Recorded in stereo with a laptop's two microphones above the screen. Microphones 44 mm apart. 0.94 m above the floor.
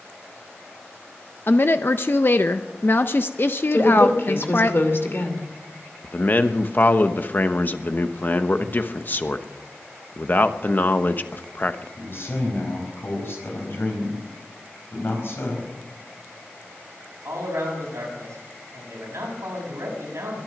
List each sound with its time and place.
1.5 s a woman speaking: 45° left (ahead or behind), 0.6 m
3.7 s a woman speaking: 55° left (ahead or behind), 2.5 m
6.0 s a man speaking: 40° left (ahead or behind), 1.1 m
12.0 s a man speaking: 55° left (ahead or behind), 5 m
17.2 s a man speaking: 75° right (ahead or behind), 7.5 m